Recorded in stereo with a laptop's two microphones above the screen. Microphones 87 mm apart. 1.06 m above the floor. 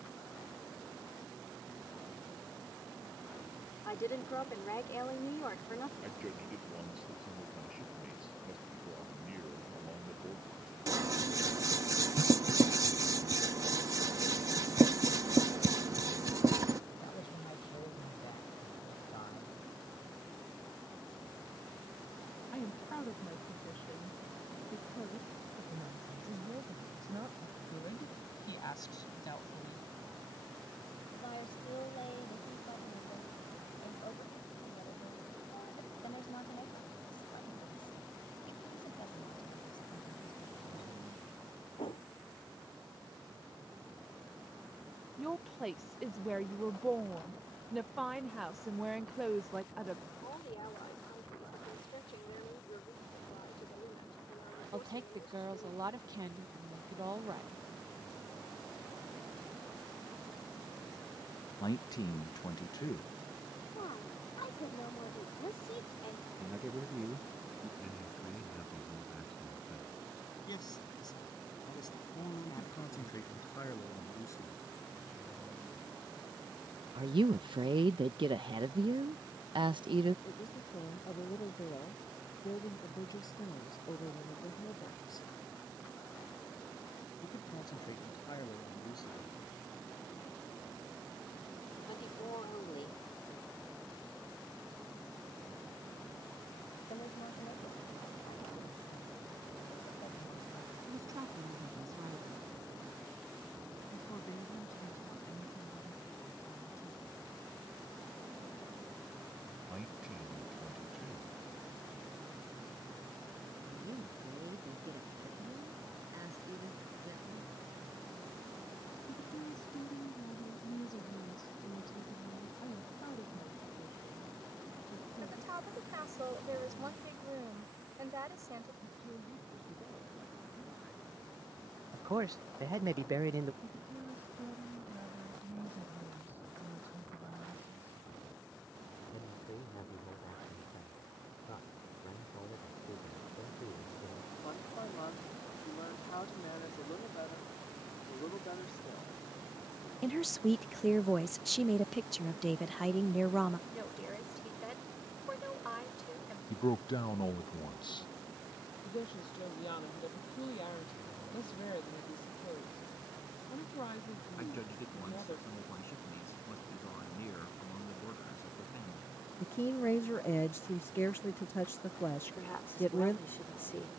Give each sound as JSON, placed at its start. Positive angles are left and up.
{"t": 3.9, "sound": "a woman speaking", "side_deg": 30}
{"t": 6.0, "sound": "a man speaking", "side_deg": -10}
{"t": 10.9, "sound": "scissors", "side_deg": -40}
{"t": 17.0, "sound": "a man speaking", "side_deg": 65}
{"t": 22.5, "sound": "a woman speaking", "side_deg": 25}
{"t": 25.6, "sound": "a woman speaking", "side_deg": -45}
{"t": 27.6, "sound": "a woman speaking", "side_deg": 50}
{"t": 31.1, "sound": "a woman speaking", "side_deg": 80}
{"t": 36.0, "sound": "a woman speaking", "side_deg": 65}
{"t": 41.8, "sound": "a whoosh", "side_deg": 80}
{"t": 45.2, "sound": "a woman speaking", "side_deg": -5}
{"t": 50.2, "sound": "a woman speaking", "side_deg": 85}
{"t": 54.7, "sound": "a woman speaking", "side_deg": -50}
{"t": 61.6, "sound": "a man speaking", "side_deg": 50}
{"t": 63.8, "sound": "a woman speaking", "side_deg": 85}
{"t": 66.4, "sound": "a man speaking", "side_deg": -20}
{"t": 67.8, "sound": "a man speaking", "side_deg": 0}
{"t": 70.5, "sound": "a man speaking", "side_deg": 55}
{"t": 72.5, "sound": "a man speaking", "side_deg": 35}
{"t": 77.0, "sound": "a woman speaking", "side_deg": -65}
{"t": 80.2, "sound": "a woman speaking", "side_deg": 45}
{"t": 87.2, "sound": "a man speaking", "side_deg": 50}
{"t": 91.9, "sound": "a woman speaking", "side_deg": 80}
{"t": 96.9, "sound": "a woman speaking", "side_deg": 80}
{"t": 100.9, "sound": "a woman speaking", "side_deg": -40}
{"t": 103.9, "sound": "a woman speaking", "side_deg": 35}
{"t": 109.7, "sound": "a man speaking", "side_deg": -10}
{"t": 113.7, "sound": "a woman speaking", "side_deg": -40}
{"t": 119.1, "sound": "a woman speaking", "side_deg": 55}
{"t": 122.6, "sound": "a woman speaking", "side_deg": 55}
{"t": 125.2, "sound": "a woman speaking", "side_deg": -40}
{"t": 128.8, "sound": "a man speaking", "side_deg": -5}
{"t": 131.9, "sound": "a man speaking", "side_deg": -45}
{"t": 133.6, "sound": "a woman speaking", "side_deg": -25}
{"t": 139.1, "sound": "a man speaking", "side_deg": 50}
{"t": 144.4, "sound": "a woman speaking", "side_deg": 80}
{"t": 150.0, "sound": "a woman speaking", "side_deg": 0}
{"t": 153.7, "sound": "a woman speaking", "side_deg": -5}
{"t": 156.5, "sound": "a man speaking", "side_deg": 60}
{"t": 158.8, "sound": "a woman speaking", "side_deg": 70}
{"t": 164.4, "sound": "a man speaking", "side_deg": 30}
{"t": 169.4, "sound": "a woman speaking", "side_deg": 30}
{"t": 172.2, "sound": "a woman speaking", "side_deg": 25}